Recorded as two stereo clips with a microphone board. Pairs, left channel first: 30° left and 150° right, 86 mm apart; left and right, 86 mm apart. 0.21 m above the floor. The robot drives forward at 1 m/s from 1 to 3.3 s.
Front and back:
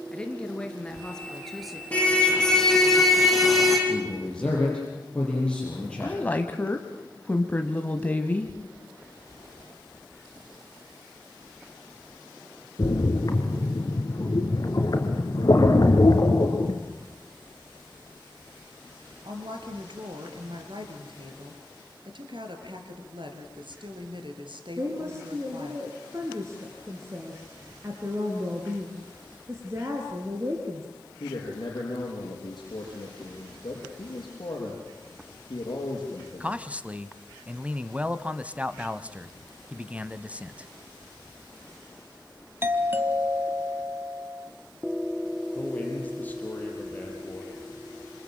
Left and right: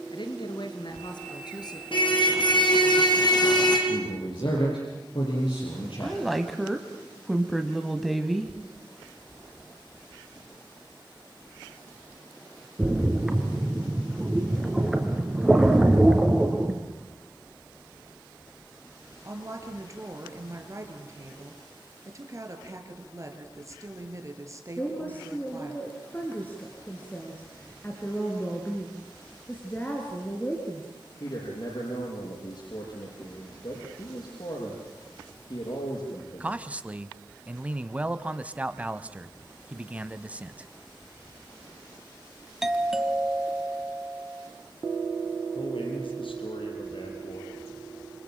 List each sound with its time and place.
0.1 s a woman speaking: 110° left, 3 m; by 1.8 s 125° left, 3.5 m
1.9 s a car horn: 105° left, 4.5 m; by 3.8 s 120° left, 5 m
3.9 s a man speaking: 110° left, 5.5 m
6.0 s a woman speaking: 5° right, 1.2 m
12.8 s a splash: 5° right, 2.5 m
19.2 s a woman speaking: 145° right, 3.5 m
24.8 s a woman speaking: 155° left, 3 m
31.2 s a man speaking: 65° left, 6 m
36.4 s a man speaking: 120° right, 1.0 m
42.6 s a doorbell: 170° right, 1.5 m
45.5 s a man speaking: 100° left, 5 m